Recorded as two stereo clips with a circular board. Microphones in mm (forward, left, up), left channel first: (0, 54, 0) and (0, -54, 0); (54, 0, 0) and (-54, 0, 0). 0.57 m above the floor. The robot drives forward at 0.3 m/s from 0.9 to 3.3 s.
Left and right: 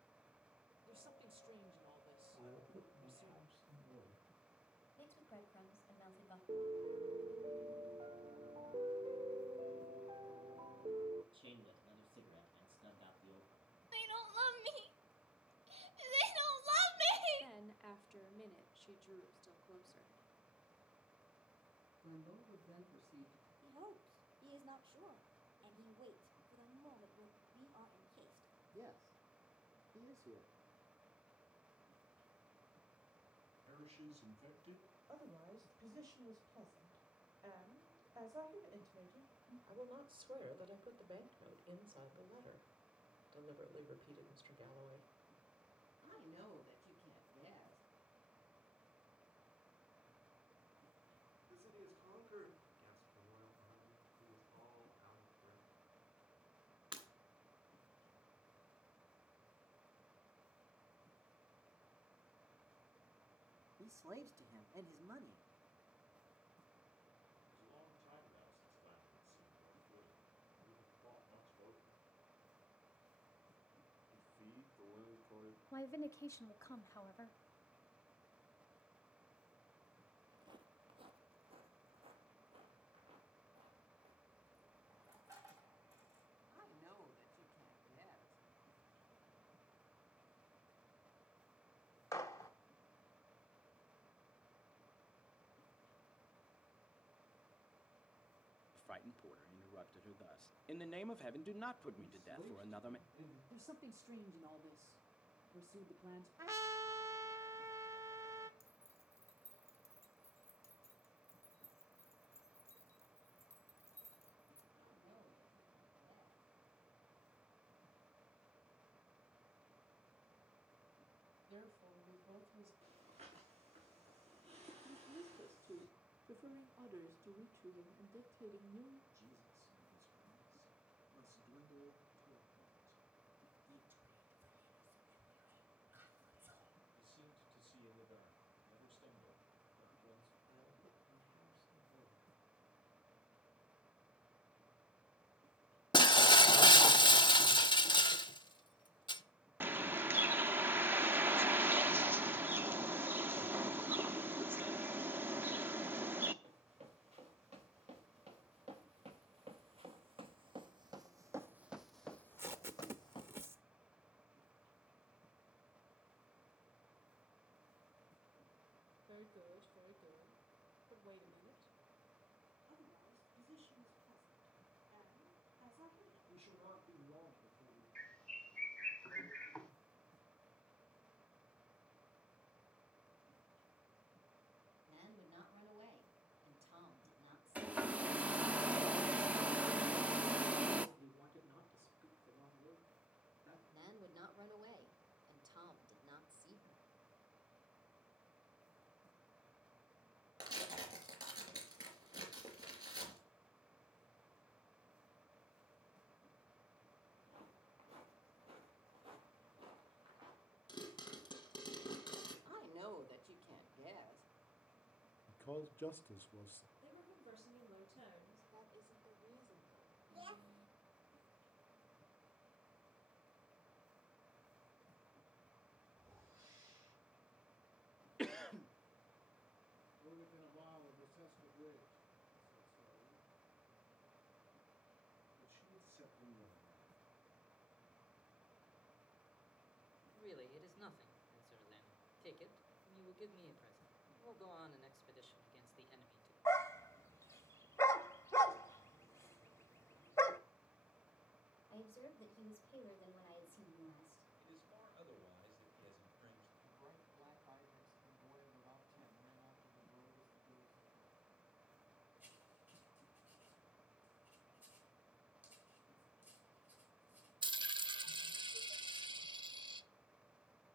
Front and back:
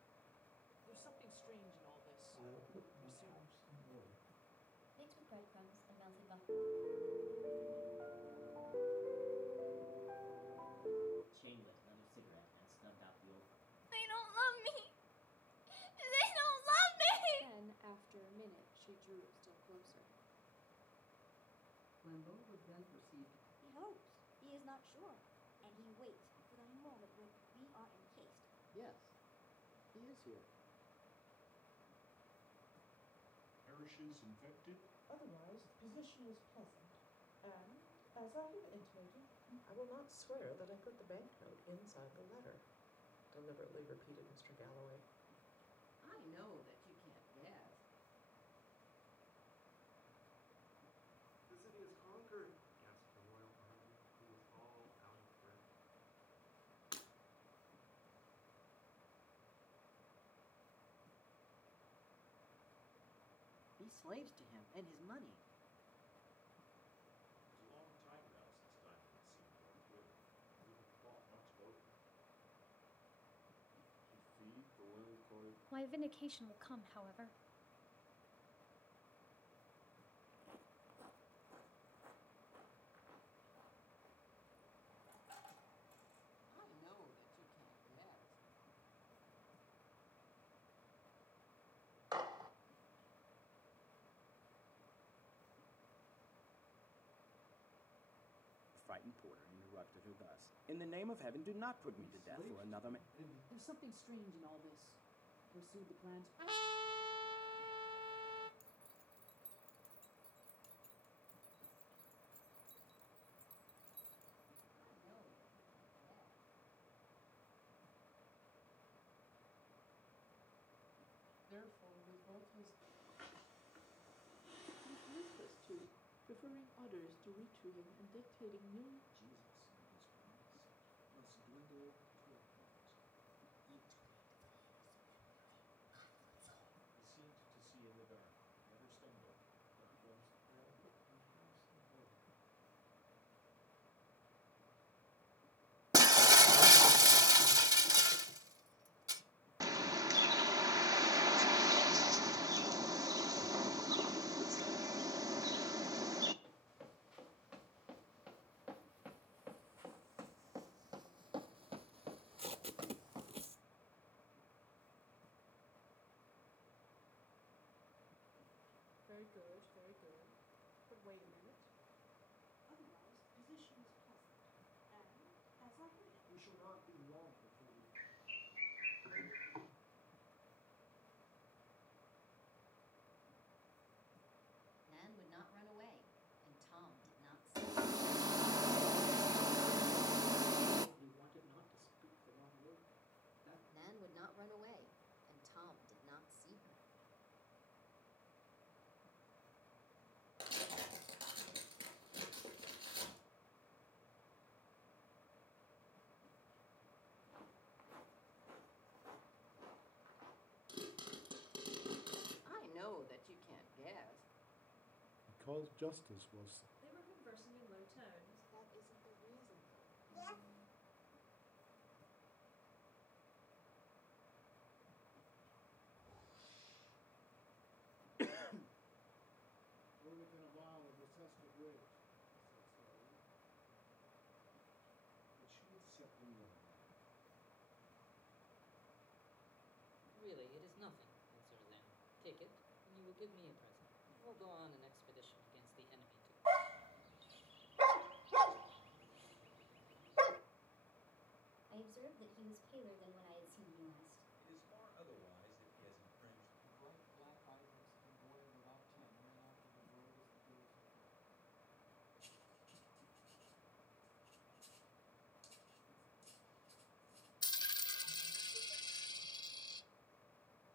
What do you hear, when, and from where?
0.9 s a woman speaking: 70° right, 1.8 m; by 3.3 s 100° right, 1.7 m
2.3 s a man speaking: 115° right, 7 m; by 4.3 s 120° right, 7 m
5.0 s a woman speaking: 160° left, 3.5 m
6.5 s a piano: 115° right, 0.8 m
11.3 s a man speaking: 125° right, 4.5 m
13.9 s crying: 70° right, 0.7 m
17.4 s a woman speaking: straight behind, 1.3 m
22.0 s a man speaking: 105° right, 6 m
23.6 s a woman speaking: 100° right, 1.9 m
28.7 s a man speaking: 75° right, 1.1 m
33.7 s a man speaking: 100° right, 5.5 m
35.1 s a woman speaking: 40° right, 1.7 m
39.7 s a woman speaking: 60° right, 2.5 m
46.0 s a woman speaking: 105° right, 6 m
51.5 s a man speaking: 75° right, 6 m
56.9 s breaking glass: 50° right, 2.5 m
63.8 s a man speaking: 110° right, 1.0 m
67.5 s a man speaking: 95° right, 8 m
74.1 s a man speaking: 150° right, 2.0 m
75.7 s a woman speaking: 100° left, 0.9 m
80.2 s footsteps: 115° right, 0.6 m
84.2 s a dropped coin: 145° right, 8.5 m
86.5 s a woman speaking: 30° right, 1.7 m
92.1 s a gunshot: 145° left, 1.4 m
98.8 s a man speaking: 165° left, 0.6 m
102.0 s a man speaking: 110° right, 7 m
103.5 s a woman speaking: 140° right, 1.0 m
106.4 s a trumpet: 145° right, 0.8 m
108.6 s keys jangling: 150° left, 1.5 m
114.7 s a woman speaking: 115° right, 3 m
121.5 s a woman speaking: 100° right, 4 m
122.8 s breathing: 90° right, 7 m
124.8 s a woman speaking: 70° right, 1.2 m
129.1 s a man speaking: 150° right, 9 m
133.9 s whispering: 150° right, 1.7 m
137.0 s a man speaking: 125° right, 8 m
140.4 s a man speaking: 130° right, 6 m
145.9 s breaking glass: 125° left, 0.6 m
149.6 s a bird: 150° right, 0.7 m
156.4 s running footsteps: 95° right, 5 m; by 163.3 s 130° left, 1.7 m
162.4 s tape being pulled: 155° right, 0.6 m
169.1 s a woman speaking: 120° right, 2.5 m
172.7 s a woman speaking: 85° right, 5.5 m
176.3 s a man speaking: 80° right, 5 m
177.9 s a bird: 170° left, 1.2 m
184.8 s a woman speaking: 95° right, 4 m
187.6 s a hair dryer: 160° right, 0.6 m
191.0 s a man speaking: 155° right, 7 m
193.7 s a woman speaking: 130° right, 1.6 m
200.4 s tearing paper: 140° right, 4 m
207.1 s footsteps: 90° right, 5 m; by 210.6 s 135° right, 7.5 m
210.7 s a pop: 135° left, 3.5 m
212.4 s a woman speaking: 80° right, 2 m
215.3 s a man speaking: 130° left, 0.8 m
216.8 s a woman speaking: 105° right, 9 m
218.5 s a woman speaking: 50° right, 1.6 m
220.1 s a child speaking: 60° right, 0.8 m
226.0 s a whoosh: 140° right, 9 m
228.2 s a cough: 15° left, 0.7 m
230.0 s a man speaking: 135° right, 8 m
235.4 s a man speaking: 155° right, 7.5 m
240.1 s a man speaking: straight behind, 2 m
246.4 s a dog barking: 155° left, 0.8 m
251.7 s a woman speaking: 160° left, 3 m
254.4 s a man speaking: 60° right, 3.5 m
256.6 s a man speaking: 45° right, 4.5 m
262.2 s writing: 160° right, 6.5 m
267.4 s a dropped coin: 50° right, 0.5 m